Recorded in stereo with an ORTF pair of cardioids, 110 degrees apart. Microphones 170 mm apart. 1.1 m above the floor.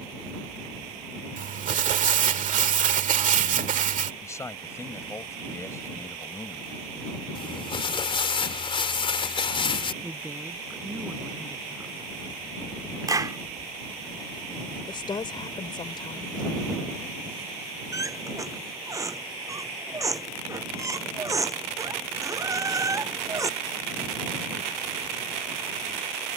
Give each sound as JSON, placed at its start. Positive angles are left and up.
{"t": 1.4, "sound": "crumpling", "azimuth_deg": -50}
{"t": 4.2, "sound": "a man speaking", "azimuth_deg": 15}
{"t": 7.3, "sound": "crumpling", "azimuth_deg": 30}
{"t": 10.0, "sound": "a woman speaking", "azimuth_deg": -10}
{"t": 13.1, "sound": "a clap", "azimuth_deg": -20}
{"t": 14.9, "sound": "a woman speaking", "azimuth_deg": 30}
{"t": 17.9, "sound": "a squeak", "azimuth_deg": -20}